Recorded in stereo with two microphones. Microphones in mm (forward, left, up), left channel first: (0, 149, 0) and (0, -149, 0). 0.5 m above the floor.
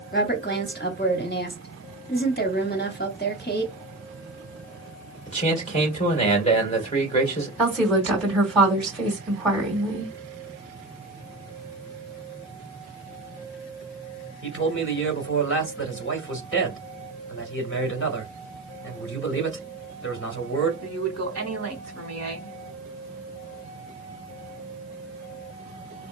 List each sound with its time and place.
0.1 s a woman speaking: 35° left (ahead or behind), 1.1 m
5.3 s a man speaking: 20° left (ahead or behind), 2 m
7.6 s a woman speaking: centre (ahead or behind), 2.5 m
14.4 s a man speaking: 40° left (ahead or behind), 1.2 m
20.8 s a woman speaking: 55° right (ahead or behind), 1.6 m